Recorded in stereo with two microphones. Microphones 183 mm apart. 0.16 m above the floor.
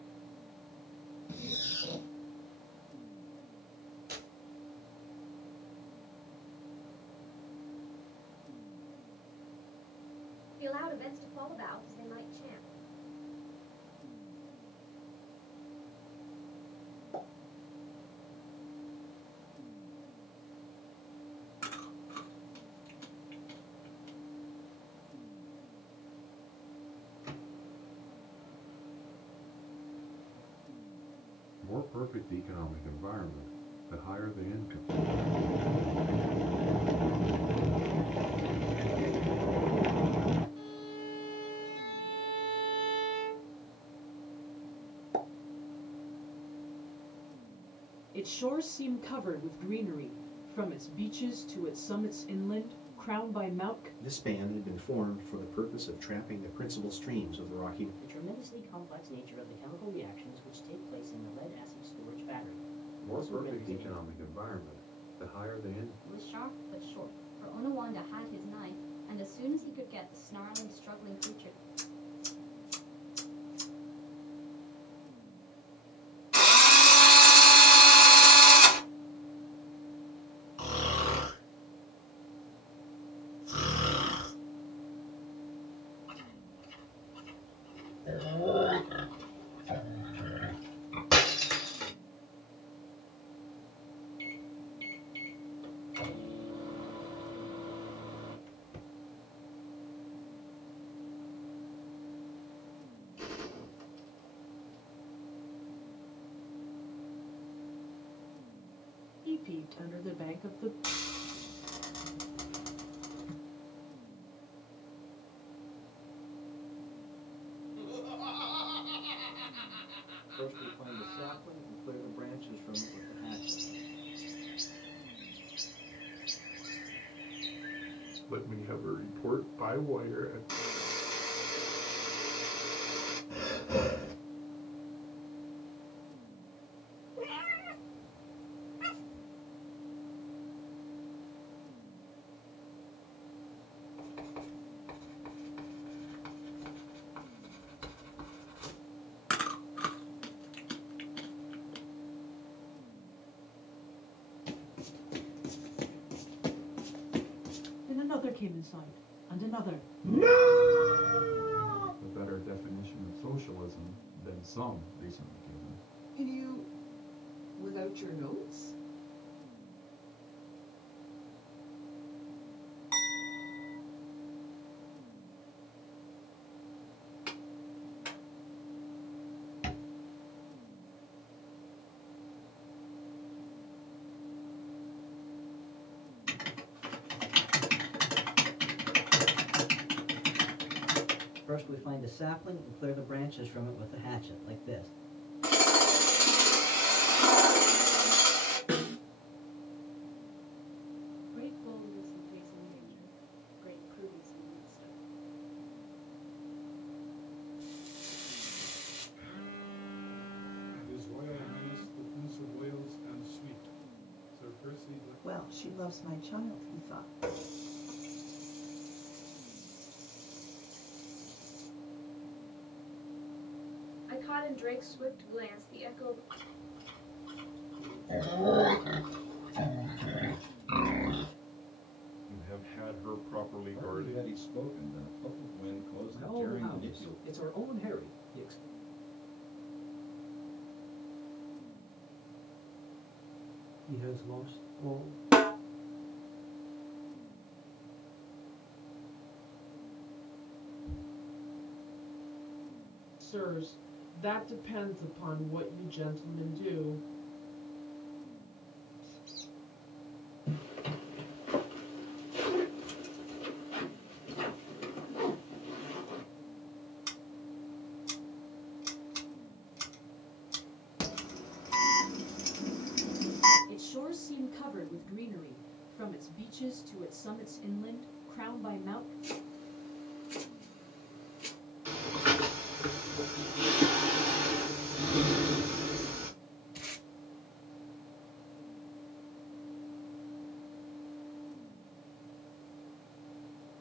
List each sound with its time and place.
1.3 s a squeak: 15° left (ahead or behind), 0.6 m
4.1 s tearing paper: 70° right (ahead or behind), 0.7 m
10.6 s a woman speaking: 10° left (ahead or behind), 1.5 m
17.1 s a pop: 35° left (ahead or behind), 1.5 m
21.6 s chewing: 15° left (ahead or behind), 1.5 m
27.2 s a microwave: 20° right (ahead or behind), 0.8 m
31.6 s a man speaking: 20° right (ahead or behind), 1.1 m
34.9 s boiling: 5° right (ahead or behind), 0.5 m
40.6 s a violin: 30° right (ahead or behind), 1.0 m
45.1 s a pop: 75° right (ahead or behind), 0.5 m
48.1 s a woman speaking: 25° left (ahead or behind), 1.4 m
54.0 s a man speaking: 30° left (ahead or behind), 1.2 m
58.0 s a man speaking: 25° left (ahead or behind), 1.4 m
63.0 s a man speaking: 10° left (ahead or behind), 1.3 m
66.0 s a woman speaking: 20° right (ahead or behind), 1.2 m
70.5 s ticking: 40° left (ahead or behind), 1.5 m
76.3 s a drill: 40° left (ahead or behind), 1.5 m
80.6 s snoring: 45° left (ahead or behind), 1.5 m
86.1 s chewing: 35° left (ahead or behind), 2 m
91.1 s breaking glass: centre (ahead or behind), 1.2 m
94.2 s a microwave: 25° right (ahead or behind), 0.9 m
98.5 s a crack: 35° left (ahead or behind), 2 m
103.2 s a gunshot: 20° right (ahead or behind), 1.4 m
109.2 s a woman speaking: 25° left (ahead or behind), 1.1 m
110.8 s frying: 30° left (ahead or behind), 0.8 m
117.8 s laughter: 20° right (ahead or behind), 1.5 m
120.4 s a man speaking: 30° left (ahead or behind), 1.2 m
122.7 s a bird: 30° right (ahead or behind), 1.0 m
128.3 s a man speaking: 20° right (ahead or behind), 1.2 m
130.5 s a buzzer: 25° left (ahead or behind), 1.0 m
133.3 s breathing: 15° left (ahead or behind), 1.0 m
137.2 s a cat meowing: 5° left (ahead or behind), 1.1 m
144.0 s writing: 10° right (ahead or behind), 1.3 m
149.3 s chewing: 5° left (ahead or behind), 0.8 m
154.5 s footsteps: 50° left (ahead or behind), 1.0 m; by 157.8 s 5° right (ahead or behind), 1.4 m
157.9 s a woman speaking: 15° left (ahead or behind), 1.0 m
160.0 s a scream: 30° right (ahead or behind), 1.3 m
162.0 s a man speaking: 20° right (ahead or behind), 1.2 m
166.2 s a woman speaking: 25° right (ahead or behind), 1.1 m
172.9 s a clink: 10° left (ahead or behind), 0.8 m
177.3 s a clap: 10° right (ahead or behind), 1.7 m
179.6 s tapping: 40° left (ahead or behind), 0.8 m
186.3 s writing: 5° right (ahead or behind), 2 m
191.5 s a man speaking: 30° left (ahead or behind), 2 m
195.4 s hammering: 15° left (ahead or behind), 1.8 m
198.7 s a snare drum: 10° right (ahead or behind), 0.8 m
201.3 s a woman speaking: 25° left (ahead or behind), 1.7 m
207.6 s frying: 40° left (ahead or behind), 1.4 m
209.2 s a phone buzzing: 65° left (ahead or behind), 1.3 m
210.8 s a man speaking: 35° left (ahead or behind), 1.7 m
215.2 s a woman speaking: 35° left (ahead or behind), 1.7 m
217.2 s a running tap: 5° right (ahead or behind), 0.8 m
224.1 s a woman speaking: 30° left (ahead or behind), 1.8 m
226.3 s chewing: 30° right (ahead or behind), 1.1 m
232.3 s a man speaking: 10° right (ahead or behind), 1.9 m
233.7 s a man speaking: 30° left (ahead or behind), 2.0 m
236.1 s a man speaking: 25° left (ahead or behind), 1.2 m
243.9 s a man speaking: 10° right (ahead or behind), 1.0 m
245.3 s a snare drum: 5° right (ahead or behind), 0.5 m
250.9 s a thud: 15° left (ahead or behind), 0.8 m
253.2 s a woman speaking: 40° left (ahead or behind), 1.9 m
259.0 s a squeak: 50° left (ahead or behind), 1.9 m
260.5 s a zipper: 50° left (ahead or behind), 1.3 m
267.1 s scissors: 20° right (ahead or behind), 1.3 m
271.0 s an alarm: 25° left (ahead or behind), 1.1 m
273.7 s a woman speaking: 20° left (ahead or behind), 1.4 m
279.2 s chopping: 40° left (ahead or behind), 1.4 m
281.9 s breathing: 15° right (ahead or behind), 1.6 m
286.8 s tape being pulled: 65° left (ahead or behind), 0.7 m